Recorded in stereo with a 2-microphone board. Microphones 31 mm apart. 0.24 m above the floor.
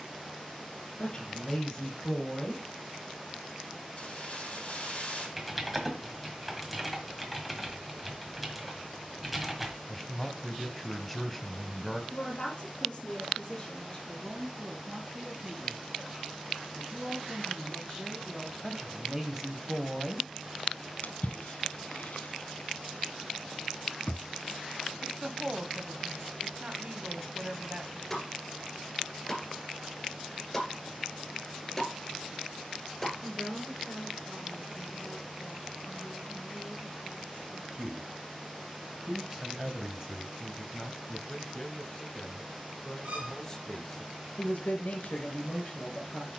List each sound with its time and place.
1.0 s a woman speaking: 25° left (ahead or behind), 3 m
4.0 s keys jangling: 55° left (ahead or behind), 4.5 m
5.4 s typing on a keyboard: 5° right (ahead or behind), 1.5 m
9.9 s a man speaking: 5° left (ahead or behind), 1.2 m
12.1 s a woman speaking: 40° left (ahead or behind), 3 m
14.1 s a man speaking: 20° right (ahead or behind), 1.9 m
18.6 s a woman speaking: 10° right (ahead or behind), 1.4 m
21.0 s a splash: 65° left (ahead or behind), 0.8 m
25.0 s a woman speaking: 40° right (ahead or behind), 1.1 m
28.1 s a pop: 15° left (ahead or behind), 2 m
33.2 s a woman speaking: 65° left (ahead or behind), 4.5 m
37.7 s a man speaking: 20° right (ahead or behind), 1.0 m
40.4 s a man speaking: 25° left (ahead or behind), 1.1 m
43.0 s a violin: 65° right (ahead or behind), 3.5 m
44.4 s a man speaking: 70° left (ahead or behind), 4.5 m